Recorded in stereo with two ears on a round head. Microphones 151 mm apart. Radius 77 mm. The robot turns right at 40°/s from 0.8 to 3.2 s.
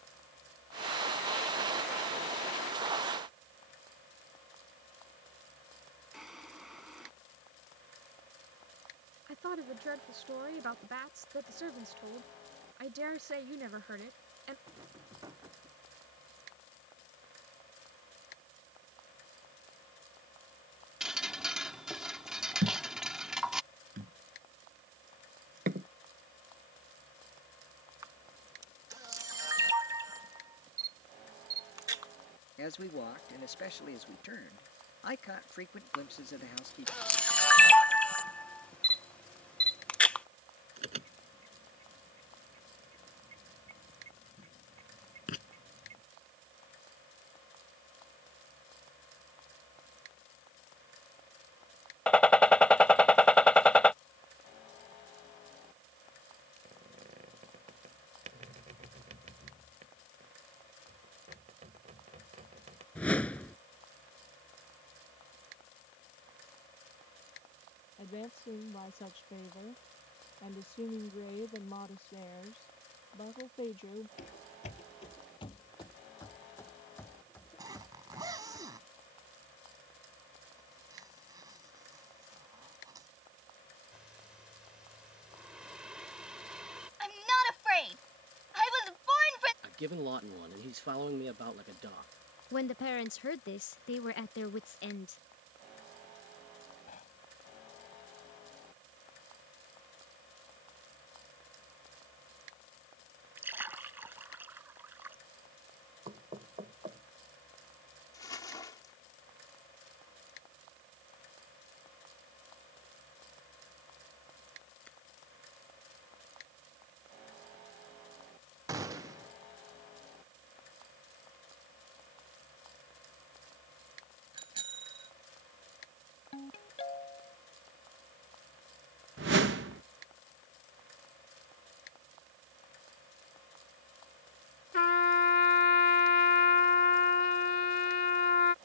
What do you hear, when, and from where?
6.1 s a drawer: centre (ahead or behind)
9.3 s a woman speaking: 75° right (ahead or behind)
14.7 s a rattle: 20° right (ahead or behind)
21.0 s dripping: 5° right (ahead or behind)
22.6 s a thud: 50° right (ahead or behind)
28.0 s a camera shutter: 20° right (ahead or behind)
32.6 s a man speaking: 65° left (ahead or behind)
35.9 s a camera shutter: 5° left (ahead or behind)
40.8 s an alarm: 35° right (ahead or behind)
45.3 s writing: 50° left (ahead or behind)
52.1 s a gunshot: 5° left (ahead or behind)
56.6 s a squeak: 40° right (ahead or behind)
63.0 s a whoosh: 10° left (ahead or behind)
68.0 s a woman speaking: 30° left (ahead or behind)
74.2 s running footsteps: 50° left (ahead or behind); by 78.6 s 5° left (ahead or behind)
77.6 s a zipper: 20° right (ahead or behind)
83.9 s breathing: 5° right (ahead or behind)
87.0 s a shout: centre (ahead or behind)
89.6 s a man speaking: 60° right (ahead or behind)
92.5 s a woman speaking: 80° left
96.9 s knocking: 45° left (ahead or behind)
103.4 s a splash: 10° right (ahead or behind)
106.0 s knocking: 35° right (ahead or behind)
108.1 s crumpling: 20° left (ahead or behind)
114.9 s a finger snap: 5° left (ahead or behind)
118.7 s a gunshot: 20° right (ahead or behind)
124.3 s a bicycle bell: 30° right (ahead or behind)
126.3 s a ringtone: 35° left (ahead or behind)
129.2 s a whoosh: 70° right (ahead or behind)
134.7 s a trumpet: 50° left (ahead or behind)